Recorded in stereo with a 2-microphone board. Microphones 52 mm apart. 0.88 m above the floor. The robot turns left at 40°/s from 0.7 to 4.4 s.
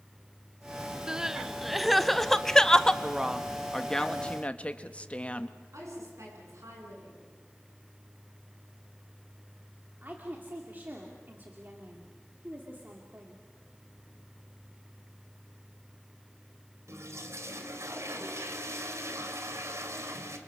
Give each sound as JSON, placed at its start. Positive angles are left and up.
{"t": 1.1, "sound": "crying", "side_deg": -15, "distance_m": 0.7}
{"t": 3.0, "sound": "a woman speaking", "azimuth_deg": -160, "distance_m": 1.3}
{"t": 5.7, "sound": "a woman speaking", "side_deg": -85, "distance_m": 10.0}
{"t": 10.0, "sound": "a woman speaking", "side_deg": -35, "distance_m": 2.5}
{"t": 16.9, "sound": "a toilet flushing", "side_deg": -65, "distance_m": 2.5}